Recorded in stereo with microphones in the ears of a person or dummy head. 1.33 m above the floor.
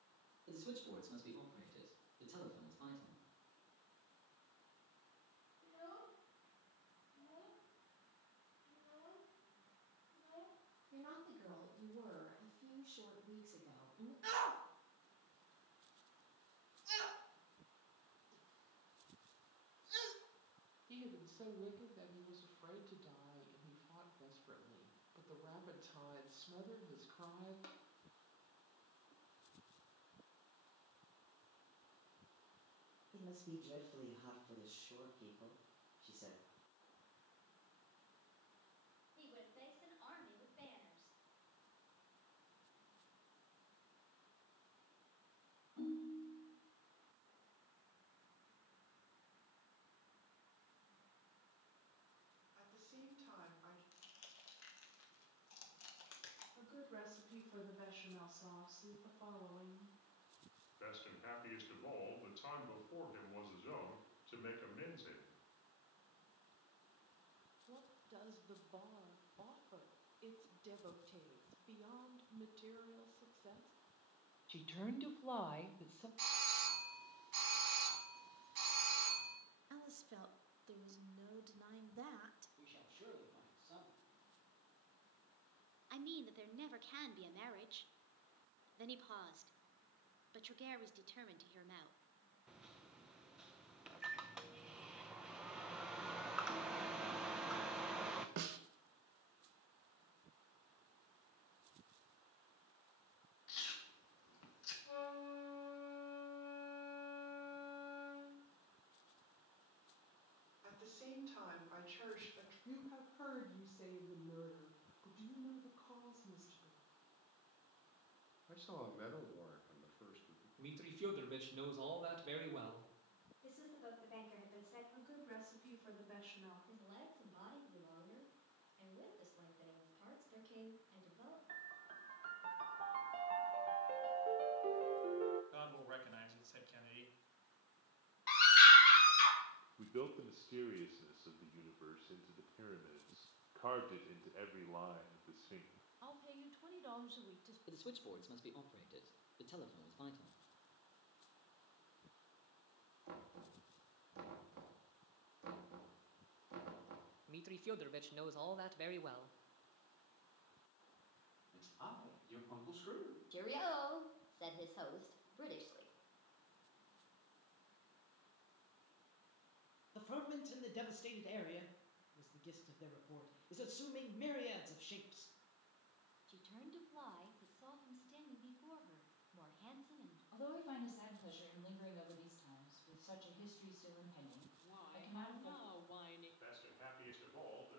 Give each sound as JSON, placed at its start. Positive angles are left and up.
{"t": 0.5, "sound": "a man speaking", "side_deg": -40, "distance_m": 3.0}
{"t": 5.6, "sound": "a child speaking", "side_deg": 35, "distance_m": 2.5}
{"t": 10.9, "sound": "a woman speaking", "side_deg": -40, "distance_m": 2.0}
{"t": 14.2, "sound": "a shout", "side_deg": -60, "distance_m": 0.8}
{"t": 20.9, "sound": "a woman speaking", "side_deg": -20, "distance_m": 1.9}
{"t": 27.6, "sound": "tapping", "side_deg": 45, "distance_m": 1.3}
{"t": 33.1, "sound": "a man speaking", "side_deg": -15, "distance_m": 1.5}
{"t": 39.2, "sound": "a woman speaking", "side_deg": 10, "distance_m": 3.5}
{"t": 45.8, "sound": "a ringtone", "side_deg": -10, "distance_m": 4.5}
{"t": 52.5, "sound": "a woman speaking", "side_deg": -35, "distance_m": 4.5}
{"t": 53.9, "sound": "crushing", "side_deg": 70, "distance_m": 1.4}
{"t": 56.5, "sound": "a woman speaking", "side_deg": -20, "distance_m": 5.0}
{"t": 60.8, "sound": "a man speaking", "side_deg": 60, "distance_m": 2.0}
{"t": 67.7, "sound": "a woman speaking", "side_deg": -25, "distance_m": 1.2}
{"t": 74.5, "sound": "a woman speaking", "side_deg": 10, "distance_m": 0.9}
{"t": 76.2, "sound": "a doorbell", "side_deg": -55, "distance_m": 1.5}
{"t": 79.7, "sound": "a woman speaking", "side_deg": -60, "distance_m": 0.7}
{"t": 82.6, "sound": "a man speaking", "side_deg": -20, "distance_m": 4.0}
{"t": 85.9, "sound": "a woman speaking", "side_deg": -55, "distance_m": 0.7}
{"t": 92.5, "sound": "a microwave", "side_deg": -5, "distance_m": 0.6}
{"t": 98.4, "sound": "a snare drum", "side_deg": -50, "distance_m": 0.6}
{"t": 103.5, "sound": "chewing", "side_deg": 65, "distance_m": 1.3}
{"t": 104.8, "sound": "a flute", "side_deg": 55, "distance_m": 2.0}
{"t": 110.6, "sound": "a woman speaking", "side_deg": -15, "distance_m": 5.5}
{"t": 112.7, "sound": "a woman speaking", "side_deg": 15, "distance_m": 1.8}
{"t": 118.5, "sound": "a man speaking", "side_deg": 10, "distance_m": 1.5}
{"t": 120.6, "sound": "a man speaking", "side_deg": -30, "distance_m": 2.0}
{"t": 123.4, "sound": "a woman speaking", "side_deg": 55, "distance_m": 3.0}
{"t": 124.9, "sound": "a woman speaking", "side_deg": -5, "distance_m": 5.0}
{"t": 126.7, "sound": "a woman speaking", "side_deg": -35, "distance_m": 3.0}
{"t": 131.5, "sound": "a piano", "side_deg": -35, "distance_m": 0.6}
{"t": 135.5, "sound": "a man speaking", "side_deg": -85, "distance_m": 1.8}
{"t": 138.3, "sound": "a scream", "side_deg": 50, "distance_m": 2.0}
{"t": 139.8, "sound": "a man speaking", "side_deg": -25, "distance_m": 0.7}
{"t": 146.0, "sound": "a woman speaking", "side_deg": -15, "distance_m": 1.0}
{"t": 147.7, "sound": "a man speaking", "side_deg": 30, "distance_m": 0.9}
{"t": 153.1, "sound": "knocking", "side_deg": -55, "distance_m": 1.4}
{"t": 157.3, "sound": "a man speaking", "side_deg": -45, "distance_m": 0.6}
{"t": 161.5, "sound": "a man speaking", "side_deg": 20, "distance_m": 3.0}
{"t": 163.3, "sound": "a woman speaking", "side_deg": 25, "distance_m": 1.3}
{"t": 169.9, "sound": "a man speaking", "side_deg": 35, "distance_m": 1.0}
{"t": 176.3, "sound": "a woman speaking", "side_deg": -5, "distance_m": 1.3}
{"t": 180.3, "sound": "a woman speaking", "side_deg": 75, "distance_m": 2.0}
{"t": 184.5, "sound": "a woman speaking", "side_deg": 45, "distance_m": 1.3}
{"t": 186.4, "sound": "a man speaking", "side_deg": 20, "distance_m": 3.5}